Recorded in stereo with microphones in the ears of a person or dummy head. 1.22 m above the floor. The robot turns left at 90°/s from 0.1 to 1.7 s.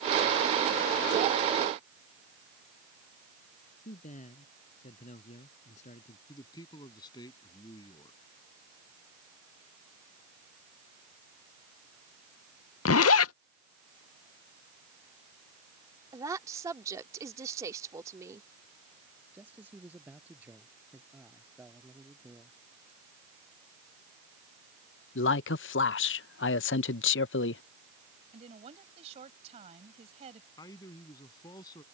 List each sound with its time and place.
3.9 s a man speaking: 40° left (ahead or behind)
6.3 s a man speaking: 25° left (ahead or behind)
12.8 s a zipper: 75° left (ahead or behind)
16.1 s a woman speaking: 20° right (ahead or behind)
19.3 s a man speaking: 10° right (ahead or behind)
25.1 s a man speaking: 60° left (ahead or behind)
28.3 s a woman speaking: 40° right (ahead or behind)
30.6 s a man speaking: 25° left (ahead or behind)